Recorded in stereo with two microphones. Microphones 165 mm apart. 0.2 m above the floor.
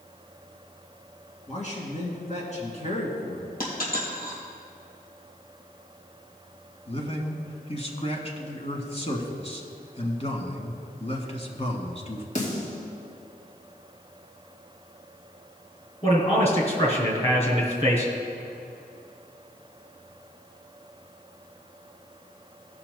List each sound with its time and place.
1.5 s a man speaking: 45° left (ahead or behind), 2 m
3.6 s a dropped coin: 65° left (ahead or behind), 3 m
6.9 s a man speaking: 40° left (ahead or behind), 1.5 m
12.3 s a snare drum: 45° left (ahead or behind), 2 m
16.0 s a man speaking: 40° left (ahead or behind), 2.5 m